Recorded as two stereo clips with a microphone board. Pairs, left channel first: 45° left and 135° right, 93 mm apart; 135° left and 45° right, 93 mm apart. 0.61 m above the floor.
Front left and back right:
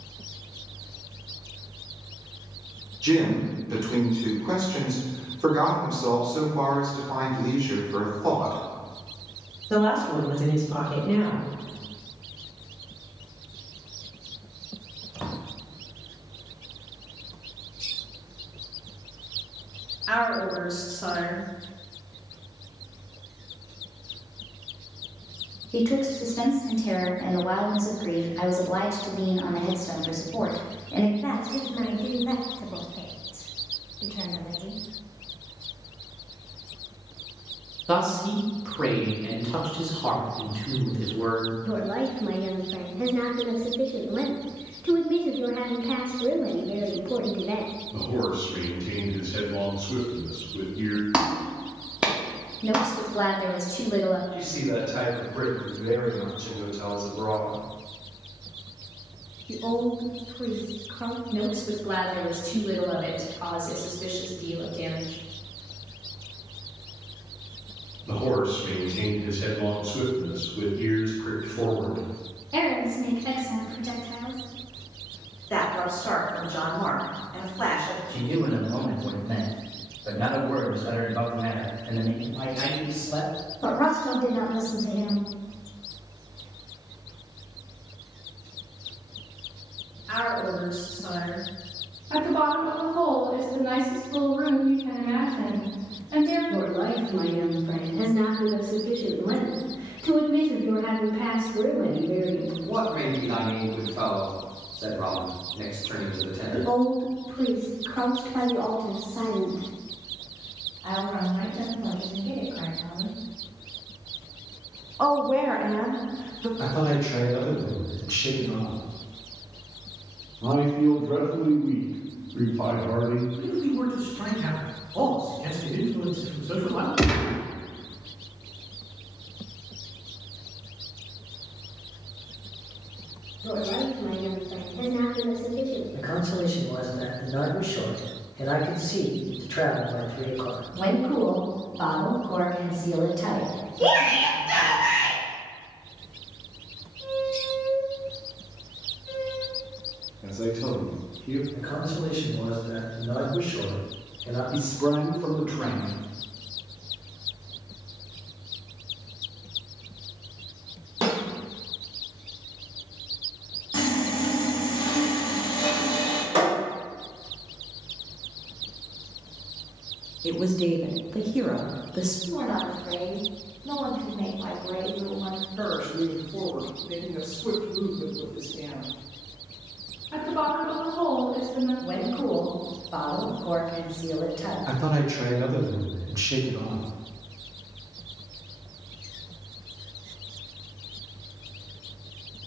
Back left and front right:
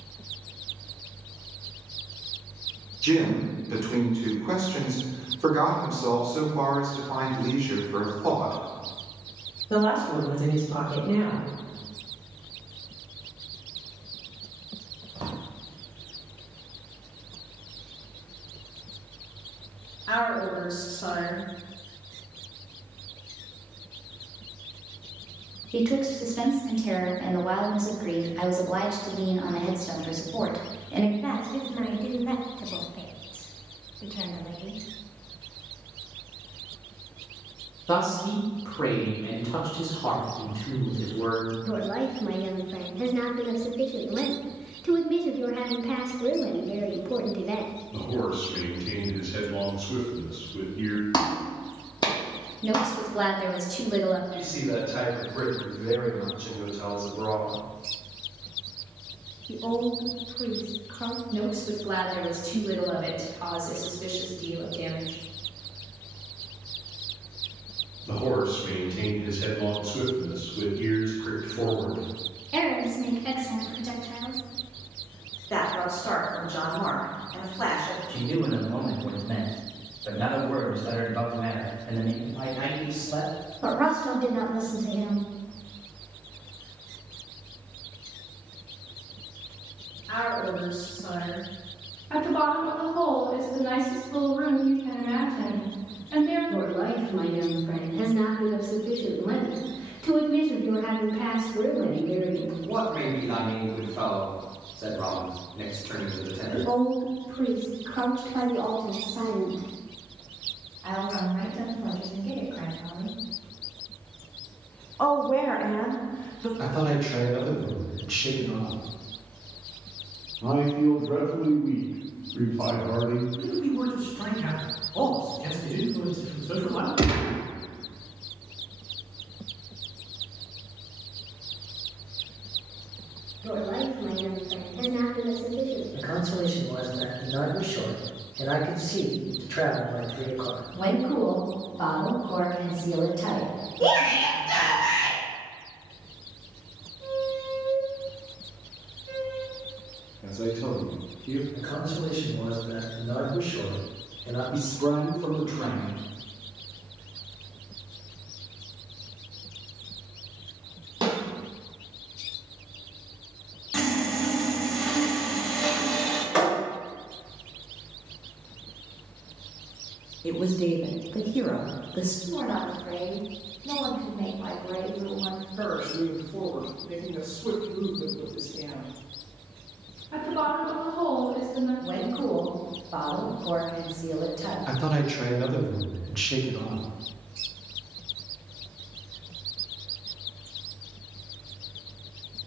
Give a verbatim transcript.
Jim, between two questions, forgot himself so far as to find leisure for a thought. The last one was in his pocket now. Our orders, sire. Betwixt suspense and terror and the wildness of grief, I was obliged to lean on the headstone for support. And that is my delectable fate, returned the lady. Thus he prayed and touched his heart in tune with his word. Your life, my young friend, has not been of sufficient length to admit of your having passed through any very important event. The horse maintained his headlong swiftness with ear. Notice was glad there was too little of. You see that type of Brit very much in hotels abroad. The old priest, huh? Notice was glad there was too little of it to cause a suspicious deal of damage. The horse maintained his headlong swiftness with ears pricked forward. Arrows make excellent projectiles. That brought a start from John Mark, and a flash of. She knew in a moment what it meant, but not a word was uttered above the matter, and the maiden by night he slept. But Roscoe did not listen to him. Our orders, sire. At the bottom of the hole is the nicest little room you can imagine. And therefore life, my young friend, has not been of sufficient length to admit of your having passed through any very. What may be thy name, good fellow? Said Robin, next turning to the tent. The old priest, crouched by the altar, silent. I'll run right down the luggage and get it, cried Tommy. Oh, where, Anne? I thought I'd try another room and shake it off. I feel dreadfully weak, replied Harding. What if we were to strike out, all suggestive influences from social life? Your life, my young friend, has not been sufficient. The consolation was that the night was short, and I could see to travel by three o'clock. When cool, bottle, cork, and seal it tight. What are you doing? As I told you, here. The consolation was that the night was short, and I he sprang from the train. It was David, the hero, the You are not afraid. No one can make my brave little one. Parrish leaned forward, making a swift movement with his hand. At the bottom of the hole is the nut. When cool, bottle, cork, and seal it tight. I thought I'd try another room and shake it off.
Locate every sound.
3.0 s a man speaking: 95° right, 1.2 m
9.7 s a woman speaking: 135° left, 1.4 m
15.2 s a drawer: 35° right, 0.6 m
20.1 s a woman speaking: 140° left, 0.8 m
25.7 s a woman speaking: 30° left, 0.8 m
31.2 s a woman speaking: 75° left, 0.6 m
37.9 s a man speaking: 150° left, 0.9 m
41.6 s a woman speaking: 130° right, 0.5 m
47.9 s a man speaking: 135° right, 1.5 m
51.1 s a clap: 150° left, 0.7 m
52.6 s a woman speaking: 45° left, 0.7 m
54.3 s a man speaking: 110° right, 1.8 m
59.5 s a woman speaking: 175° right, 0.7 m
61.3 s a woman speaking: 90° right, 1.2 m
68.0 s a man speaking: 115° left, 1.7 m
72.5 s a woman speaking: 130° right, 1.1 m
75.5 s a man speaking: 95° left, 1.0 m
78.1 s a man speaking: 145° right, 1.8 m
82.2 s a man speaking: 115° left, 1.2 m
83.6 s a woman speaking: 25° left, 0.9 m
90.1 s a woman speaking: 125° left, 1.6 m
92.1 s a woman speaking: 140° right, 1.4 m
96.5 s a woman speaking: 130° right, 1.7 m
102.6 s a man speaking: 115° right, 1.1 m
106.5 s a woman speaking: 85° right, 1.6 m
110.8 s a woman speaking: 135° right, 1.5 m
115.0 s a woman speaking: 175° left, 0.5 m
116.6 s a man speaking: 50° left, 1.2 m
120.4 s a man speaking: 100° right, 1.2 m
123.4 s a man speaking: 175° right, 1.1 m
127.0 s a gunshot: 40° right, 0.6 m
133.4 s a woman speaking: 30° left, 0.8 m
135.9 s a man speaking: 90° left, 0.9 m
140.7 s a woman speaking: 135° left, 1.5 m
143.8 s a shout: 150° left, 1.4 m
147.0 s a squeak: 70° right, 1.2 m
150.2 s a man speaking: 125° left, 0.6 m
151.5 s a man speaking: 115° left, 1.9 m
154.5 s a man speaking: 70° right, 1.0 m
161.0 s a snare drum: 85° right, 1.0 m
163.7 s sawing: 50° left, 0.5 m
166.3 s a thud: 125° right, 1.0 m
170.2 s a woman speaking: 160° left, 0.5 m
172.3 s a woman speaking: 135° left, 1.2 m
175.6 s a woman speaking: 80° right, 1.0 m
180.1 s a woman speaking: 70° right, 1.6 m
181.8 s a woman speaking: 35° right, 0.9 m
184.7 s a man speaking: 140° right, 0.7 m